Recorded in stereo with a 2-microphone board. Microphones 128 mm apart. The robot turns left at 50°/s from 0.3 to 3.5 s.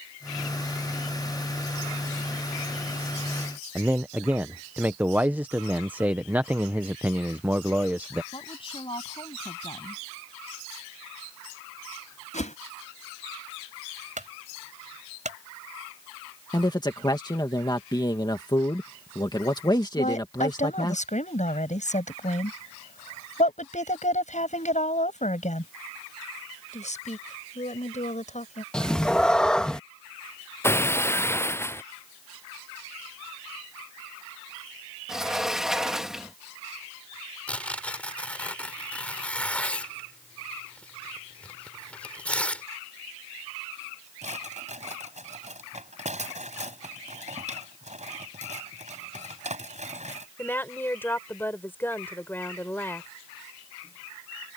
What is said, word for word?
And then, again, to make the wisest of men say that nothing in his opinion is more glorious than... What would Sherlock Holmes have done? And if it's a question of there not being enough food, look at what's wasted well, in a place I've like that. I've done all the screaming already, said the Queen. What would be the good of having it all over again? You speak. You let me do all the talking. The mountaineer dropped the butt of his gun to the ground and laughed.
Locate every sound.
3.8 s a man speaking: 15° right (ahead or behind)
8.3 s a woman speaking: 45° left (ahead or behind)
12.3 s a whoosh: 75° left (ahead or behind)
14.2 s a clunk: 85° right
16.5 s a man speaking: 35° left (ahead or behind)
20.0 s a woman speaking: 75° left (ahead or behind)
26.7 s a woman speaking: 75° left (ahead or behind)
28.7 s a cat meowing: 5° left (ahead or behind)
30.6 s breaking glass: 20° left (ahead or behind)
35.1 s a sliding door: 5° right (ahead or behind)
37.5 s tearing paper: 10° left (ahead or behind)
44.2 s a drawer: 70° right (ahead or behind)
50.4 s a woman speaking: 20° left (ahead or behind)